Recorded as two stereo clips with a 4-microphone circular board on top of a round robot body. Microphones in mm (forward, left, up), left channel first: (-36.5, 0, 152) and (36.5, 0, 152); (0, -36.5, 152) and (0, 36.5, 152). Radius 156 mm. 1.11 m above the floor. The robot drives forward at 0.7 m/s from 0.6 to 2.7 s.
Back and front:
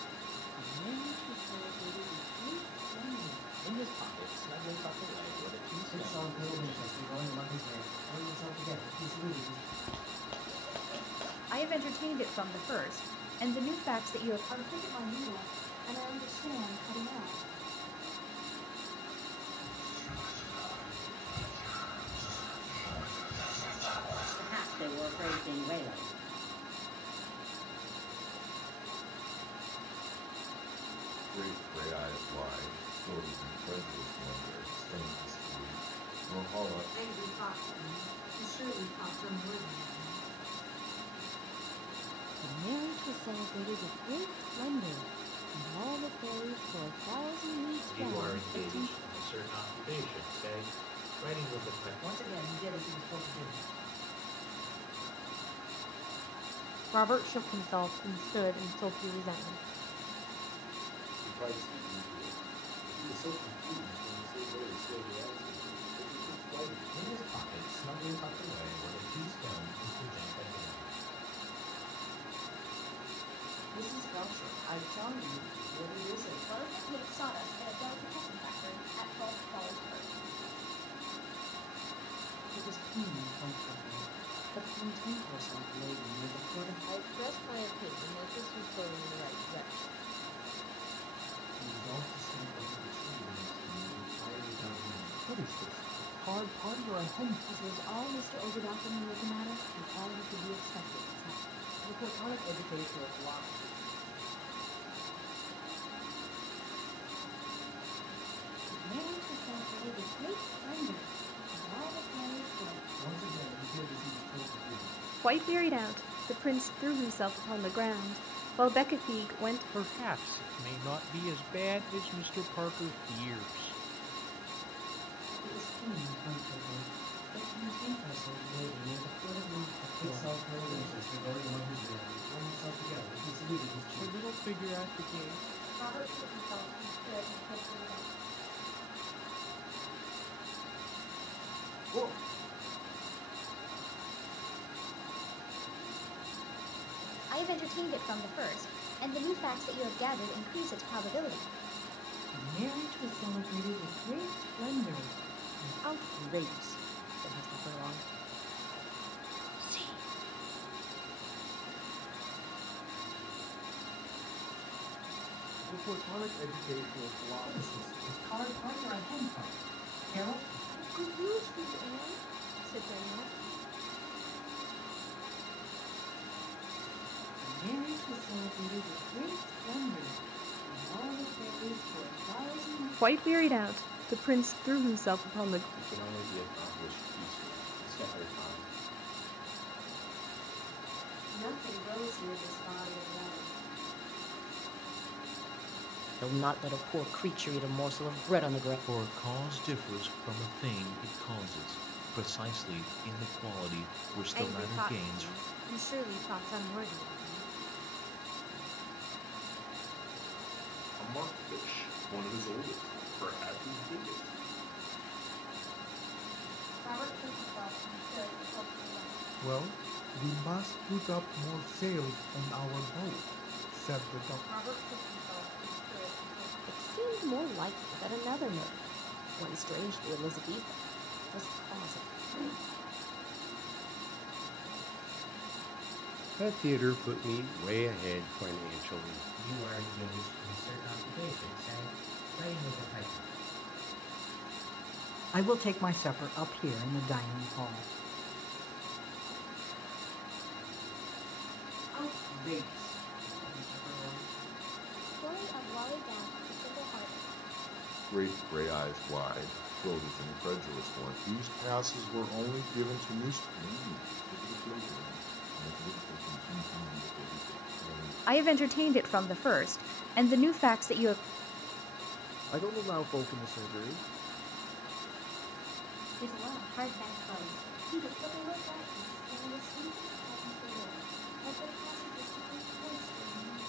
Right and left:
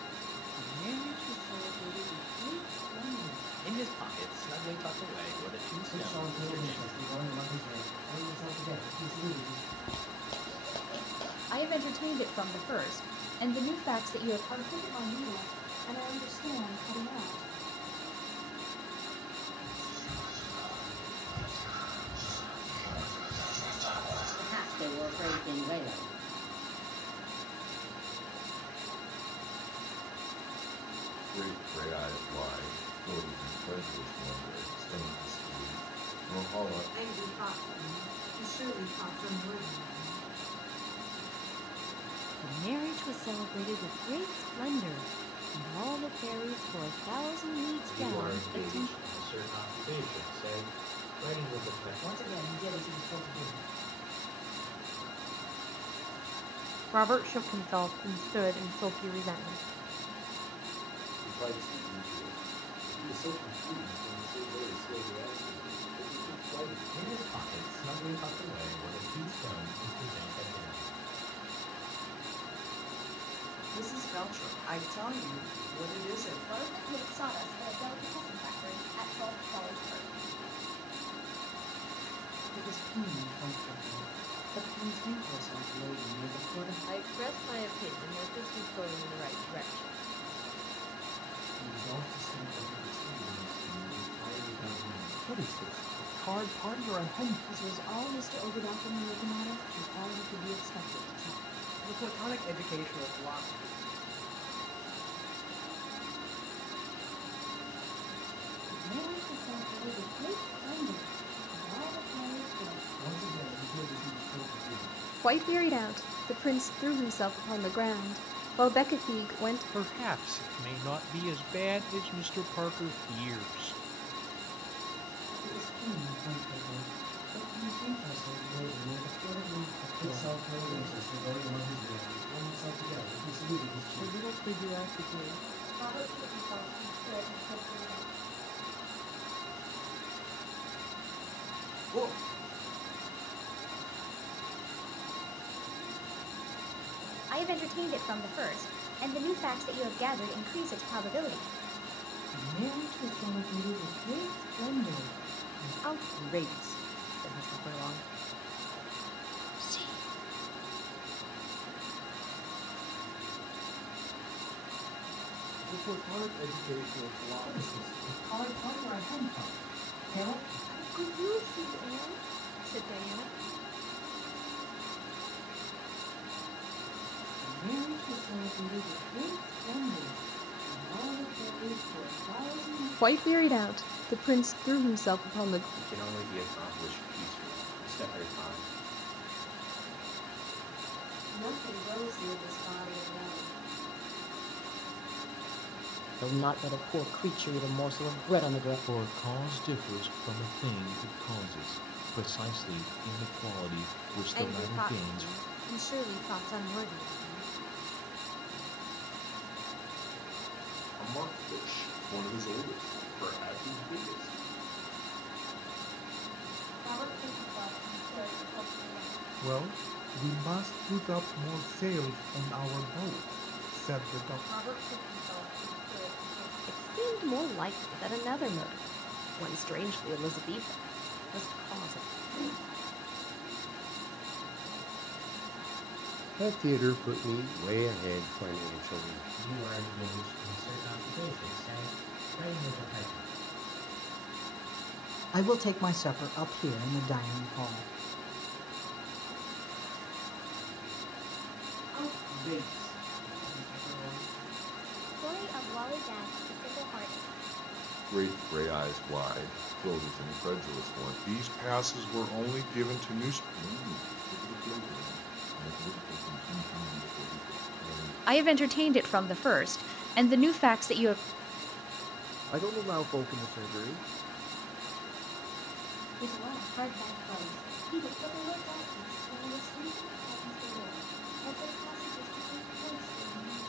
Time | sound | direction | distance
0.6 | a woman speaking | 175° right | 1.2 m
3.6 | a man speaking | 5° left | 2 m
5.9 | a man speaking | 90° left | 8 m
9.7 | a zipper | 65° right | 0.7 m
11.5 | a woman speaking | 125° right | 1.3 m
14.5 | a woman speaking | 65° right | 5 m
19.7 | whispering | 120° left | 8.5 m
24.4 | a woman speaking | 55° left | 3 m
31.3 | a man speaking | 50° right | 5.5 m
36.9 | a woman speaking | 135° left | 6 m
42.4 | a woman speaking | 5° left | 0.7 m
47.9 | a man speaking | 80° left | 5 m
52.0 | a man speaking | 70° right | 4.5 m
56.9 | a woman speaking | 150° left | 0.8 m
61.2 | a man speaking | 50° right | 4.5 m
66.9 | a man speaking | 145° left | 4.5 m
73.7 | a woman speaking | 5° left | 2.5 m
76.5 | a woman speaking | 135° left | 3 m
82.5 | a woman speaking | 140° right | 2.5 m
86.9 | a woman speaking | 160° right | 1.3 m
91.6 | a man speaking | 130° left | 6.5 m
95.3 | a man speaking | 15° right | 0.9 m
97.5 | a woman speaking | 115° right | 1.8 m
101.8 | a man speaking | straight behind | 1.8 m
108.7 | a woman speaking | 80° left | 2.5 m
113.0 | a man speaking | 55° right | 6.5 m
115.2 | a woman speaking | 55° right | 1.0 m
119.7 | a man speaking | 30° left | 0.5 m
125.4 | a woman speaking | 95° left | 5 m
130.0 | a man speaking | 110° left | 6.5 m
134.0 | a woman speaking | 110° right | 1.3 m
135.8 | a woman speaking | 110° left | 8 m
141.9 | a shout | 50° left | 1.4 m
147.3 | a woman speaking | 145° left | 1.4 m
152.3 | a woman speaking | 80° right | 1.7 m
155.8 | a woman speaking | 35° right | 1.0 m
159.6 | whispering | 75° right | 1.0 m
165.7 | a man speaking | 90° left | 1.8 m
167.4 | a man speaking | 115° right | 4 m
170.7 | a woman speaking | 35° left | 1.5 m
177.4 | a woman speaking | 90° left | 3 m
183.0 | a woman speaking | 60° right | 0.5 m
185.8 | a man speaking | 175° right | 2.5 m
191.3 | a woman speaking | 120° left | 8.5 m
196.2 | a woman speaking | 90° right | 0.7 m
198.9 | a man speaking | 85° right | 0.6 m
204.3 | a woman speaking | 55° right | 0.9 m
211.0 | a man speaking | 115° right | 2.5 m
216.8 | a woman speaking | 90° left | 8.5 m
219.4 | a man speaking | 140° left | 1.2 m
224.5 | a woman speaking | 60° left | 2.5 m
226.7 | a woman speaking | 15° right | 0.9 m
232.3 | a whoosh | 65° right | 3.5 m
236.4 | a man speaking | 70° left | 0.9 m
239.4 | a man speaking | 125° left | 8 m
245.3 | a man speaking | 115° right | 0.9 m
251.9 | a woman speaking | 100° left | 8.5 m
255.2 | a woman speaking | 160° left | 1.2 m
258.1 | a man speaking | 130° left | 1.3 m
261.2 | a man speaking | 5° left | 1.3 m
263.6 | a man speaking | 155° left | 1.6 m
268.3 | a woman speaking | 175° right | 0.7 m
272.5 | a man speaking | 145° left | 0.7 m
276.2 | a woman speaking | 115° right | 3.5 m
278.2 | a woman speaking | 50° right | 5 m